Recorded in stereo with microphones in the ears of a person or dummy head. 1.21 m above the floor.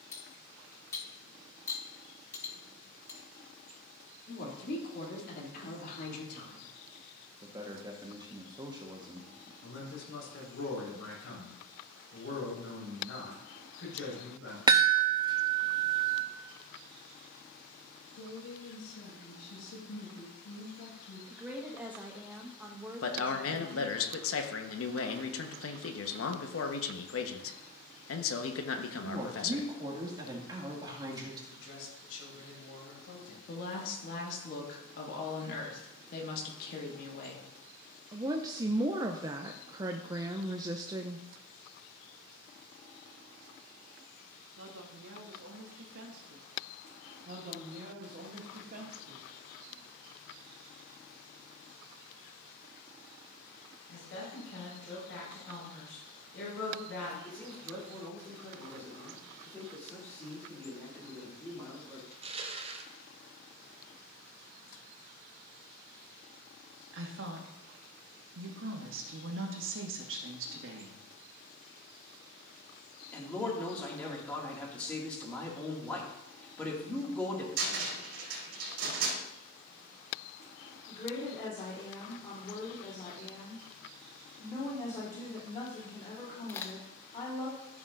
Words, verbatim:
You are three quarters of an hour behind your time. The better definition of socialism. Olympus must have roared at my tongue. The world, knowing me not, could judge me by. Degraded as I am, unworthy. But our man of letters quit ciphering the new way and returned to plain figures long before reaching equations. And so he could not become our professor. Three quarters of an hour behind you to dress the children in warmer clothing. The last, last look of all on earth. They must have carried me away. I want to see more of that, cried Graham, resisting. La Damier was always too fancy. La Damier was always too fancy. As Beth and Kenneth drove back to Elmhurst, their road back. It seems dreadful and almost incredible, doesn't it? To think that such scenes can be enacted within a few miles of. I thought you promised you were not to say such things today. And Lord knows I never thought I'd have to say this to my own wife. But if you go to... Degraded as I am, unworthy as I am, knowing as I do that nothing can ever come of it, I love...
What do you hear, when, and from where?
0.1 s cutlery clinking: 20° left (ahead or behind), 1.6 m
4.3 s a woman speaking: 60° left (ahead or behind), 3 m
7.4 s a man speaking: 20° right (ahead or behind), 1.2 m
9.6 s a man speaking: 80° left, 5 m
14.7 s a chime: 25° right (ahead or behind), 0.8 m
18.2 s a woman speaking: 90° left, 5.5 m
21.3 s a woman speaking: 10° right (ahead or behind), 1.3 m
23.0 s a man speaking: 65° left (ahead or behind), 1.1 m
29.0 s a woman speaking: 20° right (ahead or behind), 2.5 m
31.5 s a man speaking: 80° left, 4.5 m
33.5 s a woman speaking: 55° left (ahead or behind), 1.7 m
38.1 s a woman speaking: 20° right (ahead or behind), 0.5 m
44.6 s a woman speaking: 75° right (ahead or behind), 1.8 m
47.2 s a woman speaking: 60° right (ahead or behind), 1.7 m
53.9 s a woman speaking: 75° left (ahead or behind), 5 m
57.2 s a man speaking: 15° left (ahead or behind), 3 m
62.1 s crushing: 30° right (ahead or behind), 0.7 m
66.9 s a woman speaking: 65° right (ahead or behind), 1.5 m
73.1 s a man speaking: 10° left (ahead or behind), 2 m
77.6 s a cupboard door: 85° right, 2.5 m
80.9 s a woman speaking: 35° left (ahead or behind), 3 m
86.5 s a crack: 15° left (ahead or behind), 0.9 m